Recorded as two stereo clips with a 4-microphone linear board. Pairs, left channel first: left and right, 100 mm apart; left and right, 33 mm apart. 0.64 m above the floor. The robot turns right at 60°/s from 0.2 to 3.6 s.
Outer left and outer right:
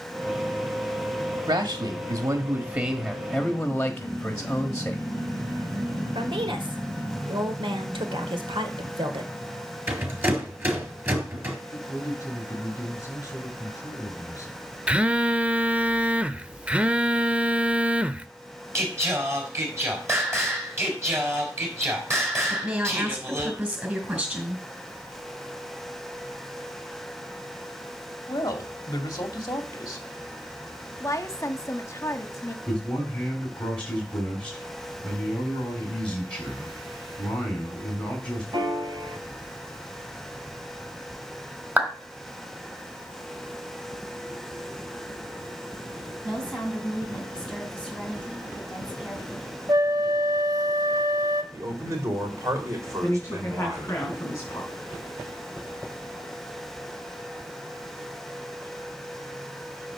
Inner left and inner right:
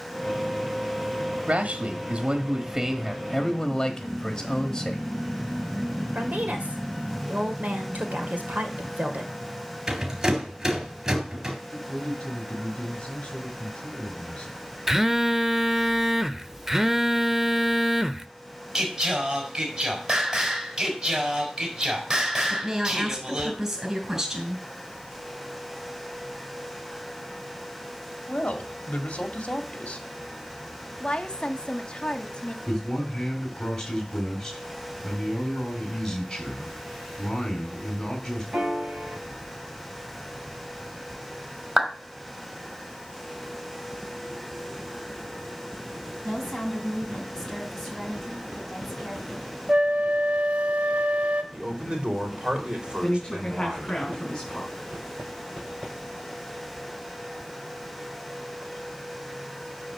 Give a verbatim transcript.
Rashly is one who would fain have everyone like him for its own sake. From Venus. The old man took out his pipe and filled it. Good job, good job. Good job, good job. But may I ask the purpose of your question? Well, the result is obvious. Why is Sun so much harder to make? With one hand across his breast and the other on an easy chair, Ryan is not just... No sound of movement disturbed the serenity of the dense air. He opened the door partly at first. Then he took a half crown from his pocket.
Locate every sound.
1.5 s a man speaking: 110° right, 1.4 m; by 5.0 s 15° left, 1.4 m
6.2 s a woman speaking: 60° right (ahead or behind), 1.9 m
9.9 s a rattle: 20° right (ahead or behind), 3.5 m
11.7 s a man speaking: 30° left (ahead or behind), 5 m
14.9 s a phone buzzing: 15° right (ahead or behind), 0.5 m
18.8 s singing: 25° right (ahead or behind), 3.5 m
22.5 s a woman speaking: 15° right (ahead or behind), 4 m
28.3 s a woman speaking: 35° left (ahead or behind), 1.8 m
31.0 s a woman speaking: 35° left (ahead or behind), 1.2 m
32.7 s a man speaking: 10° left (ahead or behind), 7 m
38.5 s a piano: 50° right (ahead or behind), 2.0 m
41.8 s a clap: 20° right (ahead or behind), 4 m
46.2 s a woman speaking: 5° left (ahead or behind), 5 m
49.7 s a flute: 40° right (ahead or behind), 0.8 m
51.5 s a man speaking: 35° right (ahead or behind), 3 m
53.0 s a woman speaking: 30° left (ahead or behind), 5 m